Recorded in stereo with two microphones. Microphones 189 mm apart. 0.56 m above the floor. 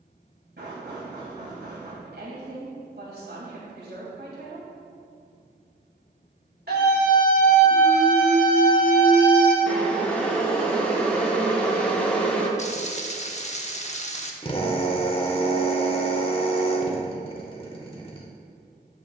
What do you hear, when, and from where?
0.6 s knocking: 70° right (ahead or behind), 2.5 m
2.0 s a woman speaking: 70° right (ahead or behind), 3 m
6.7 s a scream: 65° right (ahead or behind), 2.5 m
9.7 s boiling: 10° left (ahead or behind), 1.2 m
12.6 s frying: 40° left (ahead or behind), 0.8 m
14.4 s a drill: 30° left (ahead or behind), 1.2 m